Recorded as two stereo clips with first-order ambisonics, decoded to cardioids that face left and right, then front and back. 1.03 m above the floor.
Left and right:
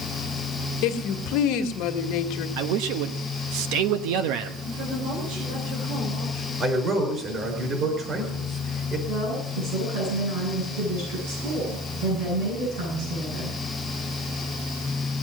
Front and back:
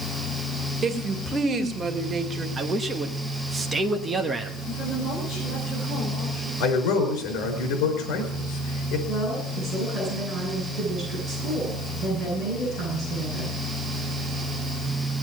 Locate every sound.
0.8 s a woman speaking: 115° left, 1.7 m
2.6 s a man speaking: 100° right, 1.2 m
4.7 s a woman speaking: 100° right, 5 m
6.6 s a man speaking: 25° right, 5 m
9.1 s a woman speaking: 105° right, 9 m